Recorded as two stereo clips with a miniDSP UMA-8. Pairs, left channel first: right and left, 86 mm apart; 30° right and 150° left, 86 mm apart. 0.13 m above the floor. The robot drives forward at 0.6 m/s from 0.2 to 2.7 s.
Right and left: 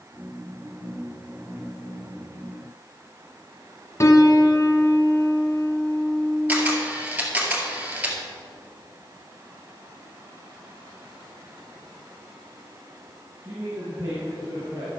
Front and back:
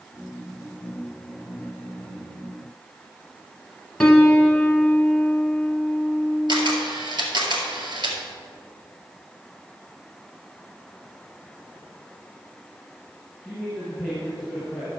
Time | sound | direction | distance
4.0 | a piano | 105° right | 1.1 m
6.5 | a camera shutter | 160° left | 1.9 m
13.4 | a man speaking | 60° left | 2.5 m